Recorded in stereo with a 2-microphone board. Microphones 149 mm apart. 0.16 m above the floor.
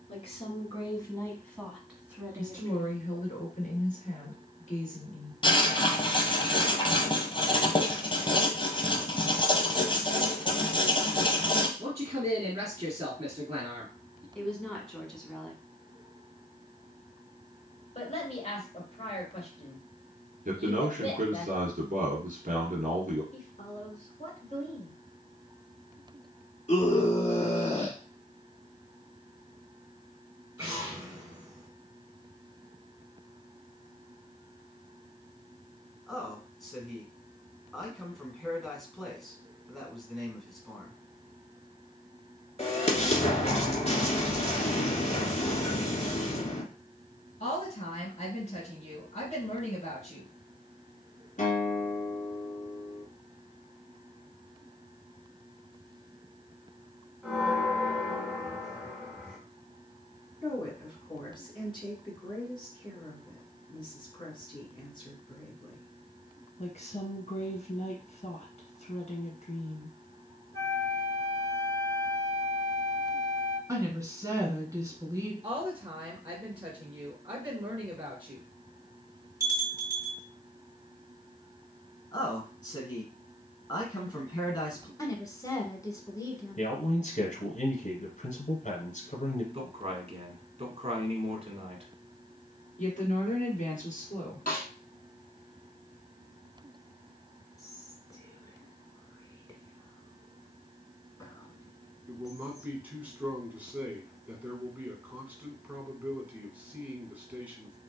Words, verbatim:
like some grave night thought threading. Mister Lorry held it open in his hand, gazing in. Won't you come in and rest yourself, Mister Glenarm? It was not George's relic. But let me ask a prior question. Yet the notion criticized above is found in all the... He follows what gleam? Ugh. Oh, said he. I come from Paradise Place. That was the name of his farm. All the time I've been touching you, I've been learning about you. Go it, of course, and take the greatest care of it, Missus Krusty answered bravely. Like some grave night thought threading a dream. I never said I disbelieved. All the time I've been touching you, I've been learning about you. Oh, said he. I come from Paradise... I never said I disbelieved him. The outline sketch will indicate the principal patents covering the... Don't cry again. Don't cry anymore tonight. Yet the northern advance was slow. It will not be too strong to say that there will be a constant probability of seeing the station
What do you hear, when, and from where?
0.1 s a woman speaking: 40° left (ahead or behind), 1.9 m; by 3.2 s 35° right (ahead or behind), 1.8 m
2.4 s a woman speaking: 50° left (ahead or behind), 2.5 m
5.4 s writing: 35° left (ahead or behind), 1.0 m
11.8 s a man speaking: 25° right (ahead or behind), 2.5 m
14.3 s a woman speaking: 5° left (ahead or behind), 1.5 m
17.9 s a man speaking: 45° left (ahead or behind), 2.5 m
20.4 s a man speaking: 60° right (ahead or behind), 2 m
23.3 s a woman speaking: 50° left (ahead or behind), 2 m
26.7 s a scream: 45° left (ahead or behind), 2.5 m
30.6 s an explosion: 20° right (ahead or behind), 2.0 m
36.1 s a man speaking: centre (ahead or behind), 1.6 m
42.6 s an explosion: 40° left (ahead or behind), 2 m
47.4 s a woman speaking: 40° left (ahead or behind), 3 m
51.4 s a guitar: 55° left (ahead or behind), 2 m
57.2 s a bell: centre (ahead or behind), 1.8 m
60.4 s a woman speaking: 30° left (ahead or behind), 1.8 m
66.6 s a woman speaking: 45° left (ahead or behind), 2 m
70.5 s a flute: 20° left (ahead or behind), 0.9 m
73.7 s a woman speaking: 20° right (ahead or behind), 1.5 m
75.4 s a woman speaking: 30° right (ahead or behind), 1.7 m
79.4 s a bell: 20° right (ahead or behind), 1.5 m
82.1 s a man speaking: 25° left (ahead or behind), 1.9 m
85.0 s a woman speaking: 20° left (ahead or behind), 1.2 m
86.6 s a man speaking: 55° left (ahead or behind), 1.7 m
89.5 s a man speaking: 40° right (ahead or behind), 1.4 m
92.8 s a woman speaking: 55° left (ahead or behind), 2.5 m
94.5 s a snare drum: 65° left (ahead or behind), 1.8 m
97.6 s whispering: 20° left (ahead or behind), 1.3 m
102.1 s a man speaking: 10° right (ahead or behind), 1.4 m